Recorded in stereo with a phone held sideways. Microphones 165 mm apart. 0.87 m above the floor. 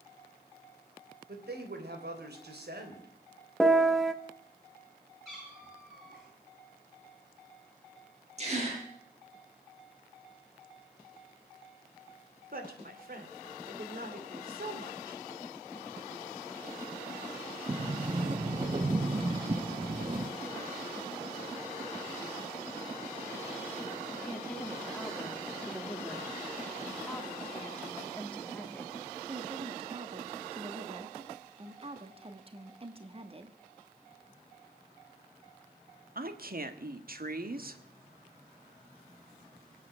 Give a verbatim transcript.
But they would have others to send. But, my friend, I did not agree so much. He had handed the album to the liver. Albert handed him an empty-handed. He had handed Albert to the liver, and Albert had returned empty-handed. I can't eat trees.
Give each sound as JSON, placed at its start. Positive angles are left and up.
{"t": 1.3, "sound": "a man speaking", "side_deg": -85, "distance_m": 3.0}
{"t": 3.6, "sound": "a piano", "side_deg": 0, "distance_m": 0.8}
{"t": 5.2, "sound": "a cat meowing", "side_deg": -5, "distance_m": 8.5}
{"t": 8.4, "sound": "a gasp", "side_deg": -45, "distance_m": 8.5}
{"t": 12.5, "sound": "a woman speaking", "side_deg": -60, "distance_m": 3.0}
{"t": 17.7, "sound": "a sliding door", "side_deg": -30, "distance_m": 0.7}
{"t": 24.2, "sound": "a woman speaking", "side_deg": 10, "distance_m": 1.7}
{"t": 29.3, "sound": "a woman speaking", "side_deg": -35, "distance_m": 1.3}
{"t": 36.1, "sound": "a woman speaking", "side_deg": -65, "distance_m": 1.6}